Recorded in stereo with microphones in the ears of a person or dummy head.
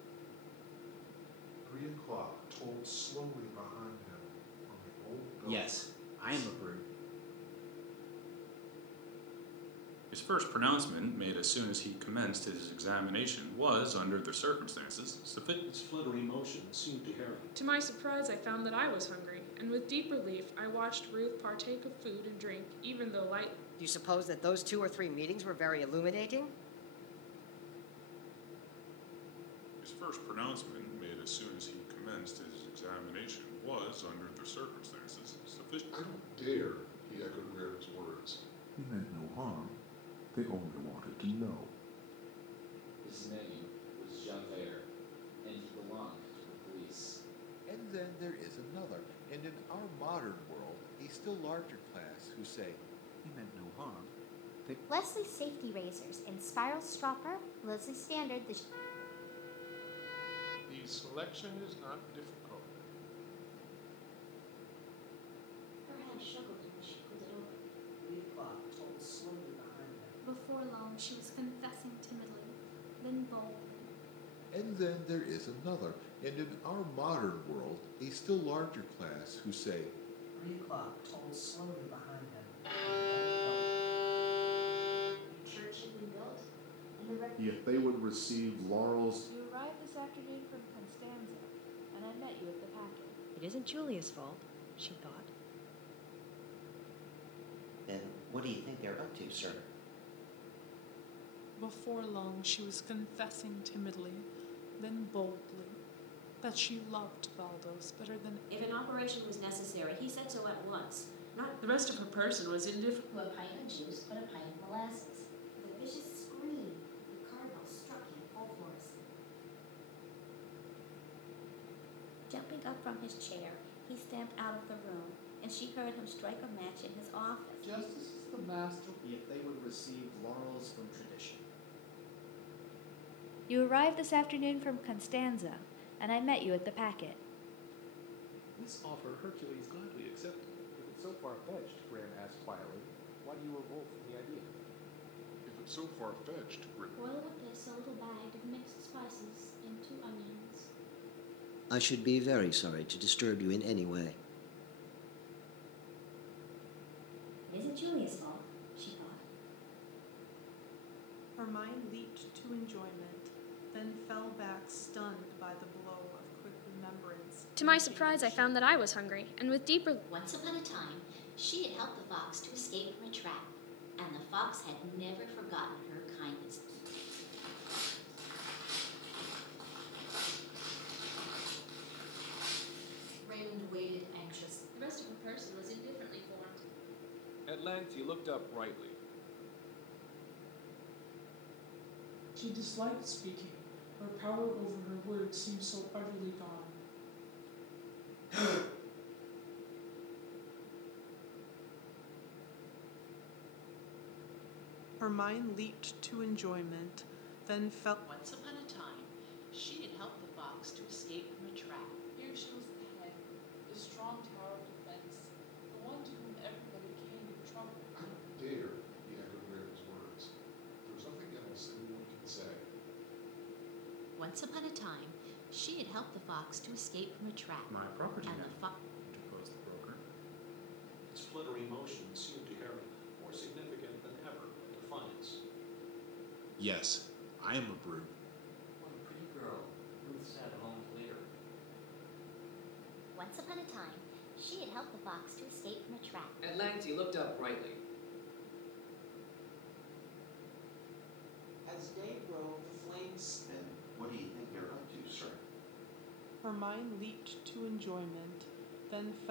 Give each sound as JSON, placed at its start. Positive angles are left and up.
{"t": 1.6, "sound": "a man speaking", "side_deg": -5, "distance_m": 6.0}
{"t": 5.5, "sound": "a man speaking", "side_deg": -15, "distance_m": 1.3}
{"t": 10.1, "sound": "a man speaking", "side_deg": -75, "distance_m": 1.3}
{"t": 15.7, "sound": "a man speaking", "side_deg": 60, "distance_m": 2.5}
{"t": 17.6, "sound": "a woman speaking", "side_deg": -60, "distance_m": 1.3}
{"t": 23.8, "sound": "a man speaking", "side_deg": 65, "distance_m": 0.7}
{"t": 29.8, "sound": "a man speaking", "side_deg": 65, "distance_m": 2.0}
{"t": 35.9, "sound": "a man speaking", "side_deg": 25, "distance_m": 5.5}
{"t": 38.8, "sound": "a man speaking", "side_deg": -15, "distance_m": 1.1}
{"t": 43.0, "sound": "a man speaking", "side_deg": -20, "distance_m": 2.5}
{"t": 47.7, "sound": "a man speaking", "side_deg": 40, "distance_m": 0.9}
{"t": 53.2, "sound": "a man speaking", "side_deg": -5, "distance_m": 0.8}
{"t": 54.9, "sound": "a woman speaking", "side_deg": 15, "distance_m": 0.6}
{"t": 58.7, "sound": "a trumpet", "side_deg": 20, "distance_m": 2.0}
{"t": 60.7, "sound": "a man speaking", "side_deg": 0, "distance_m": 1.5}
{"t": 65.8, "sound": "a woman speaking", "side_deg": -30, "distance_m": 4.0}
{"t": 68.0, "sound": "a man speaking", "side_deg": 25, "distance_m": 9.0}
{"t": 70.2, "sound": "a woman speaking", "side_deg": -80, "distance_m": 2.0}
{"t": 74.5, "sound": "a man speaking", "side_deg": 45, "distance_m": 1.0}
{"t": 80.3, "sound": "a man speaking", "side_deg": 20, "distance_m": 9.0}
{"t": 82.6, "sound": "a violin", "side_deg": 30, "distance_m": 8.0}
{"t": 85.2, "sound": "a woman speaking", "side_deg": -15, "distance_m": 4.0}
{"t": 87.4, "sound": "a man speaking", "side_deg": -55, "distance_m": 1.0}
{"t": 89.3, "sound": "a woman speaking", "side_deg": -20, "distance_m": 0.9}
{"t": 93.4, "sound": "a woman speaking", "side_deg": -5, "distance_m": 0.6}
{"t": 97.9, "sound": "a man speaking", "side_deg": -40, "distance_m": 1.6}
{"t": 101.6, "sound": "a woman speaking", "side_deg": 35, "distance_m": 0.9}
{"t": 108.5, "sound": "a woman speaking", "side_deg": -90, "distance_m": 2.0}
{"t": 111.6, "sound": "a woman speaking", "side_deg": -75, "distance_m": 1.7}
{"t": 113.1, "sound": "a woman speaking", "side_deg": 5, "distance_m": 8.5}
{"t": 115.6, "sound": "a woman speaking", "side_deg": 30, "distance_m": 8.5}
{"t": 122.3, "sound": "a woman speaking", "side_deg": 45, "distance_m": 2.0}
{"t": 127.6, "sound": "a woman speaking", "side_deg": -25, "distance_m": 3.0}
{"t": 129.0, "sound": "a man speaking", "side_deg": 70, "distance_m": 1.9}
{"t": 133.5, "sound": "a woman speaking", "side_deg": 35, "distance_m": 0.7}
{"t": 138.6, "sound": "a man speaking", "side_deg": 45, "distance_m": 1.1}
{"t": 140.8, "sound": "a man speaking", "side_deg": 15, "distance_m": 0.9}
{"t": 145.5, "sound": "a man speaking", "side_deg": -5, "distance_m": 1.7}
{"t": 147.0, "sound": "a woman speaking", "side_deg": -25, "distance_m": 0.9}
{"t": 151.7, "sound": "a man speaking", "side_deg": 50, "distance_m": 0.6}
{"t": 157.5, "sound": "a woman speaking", "side_deg": -90, "distance_m": 1.8}
{"t": 161.4, "sound": "a woman speaking", "side_deg": 55, "distance_m": 1.5}
{"t": 167.6, "sound": "a woman speaking", "side_deg": 50, "distance_m": 0.5}
{"t": 170.1, "sound": "a woman speaking", "side_deg": 40, "distance_m": 3.5}
{"t": 176.7, "sound": "tearing paper", "side_deg": -20, "distance_m": 4.5}
{"t": 183.2, "sound": "a woman speaking", "side_deg": -65, "distance_m": 3.5}
{"t": 184.8, "sound": "a woman speaking", "side_deg": -55, "distance_m": 2.0}
{"t": 187.5, "sound": "a man speaking", "side_deg": 35, "distance_m": 1.1}
{"t": 192.4, "sound": "a woman speaking", "side_deg": -20, "distance_m": 6.0}
{"t": 198.3, "sound": "a gasp", "side_deg": 50, "distance_m": 4.5}
{"t": 205.0, "sound": "a woman speaking", "side_deg": 80, "distance_m": 0.8}
{"t": 208.1, "sound": "a woman speaking", "side_deg": 0, "distance_m": 3.5}
{"t": 212.2, "sound": "a woman speaking", "side_deg": 20, "distance_m": 6.5}
{"t": 217.9, "sound": "a man speaking", "side_deg": -20, "distance_m": 5.0}
{"t": 224.2, "sound": "a woman speaking", "side_deg": -75, "distance_m": 0.7}
{"t": 227.7, "sound": "a man speaking", "side_deg": -65, "distance_m": 1.2}
{"t": 231.1, "sound": "a man speaking", "side_deg": -5, "distance_m": 4.0}
{"t": 236.6, "sound": "a man speaking", "side_deg": -25, "distance_m": 0.7}
{"t": 238.8, "sound": "a man speaking", "side_deg": 35, "distance_m": 7.0}
{"t": 243.2, "sound": "a woman speaking", "side_deg": -5, "distance_m": 1.2}
{"t": 246.4, "sound": "a man speaking", "side_deg": 65, "distance_m": 4.5}
{"t": 251.7, "sound": "a woman speaking", "side_deg": -35, "distance_m": 2.5}
{"t": 253.5, "sound": "a man speaking", "side_deg": -10, "distance_m": 7.5}
{"t": 256.4, "sound": "a woman speaking", "side_deg": -30, "distance_m": 0.7}